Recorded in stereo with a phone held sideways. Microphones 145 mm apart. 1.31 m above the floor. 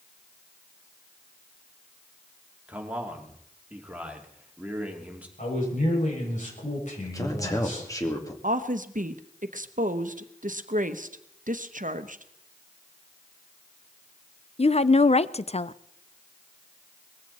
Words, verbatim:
Come on, he cried, rearing himself. I was nearly in the school team. Can't tell, she replied. Off his beat, exposed, disgraced, discharged. You had no right to tell us.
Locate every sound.
2.7 s a man speaking: 10° right (ahead or behind), 2.5 m
5.4 s a man speaking: 70° left (ahead or behind), 6.5 m
7.0 s a man speaking: 25° left (ahead or behind), 2.5 m
8.4 s a woman speaking: 75° right (ahead or behind), 1.1 m
14.6 s a woman speaking: 50° left (ahead or behind), 0.5 m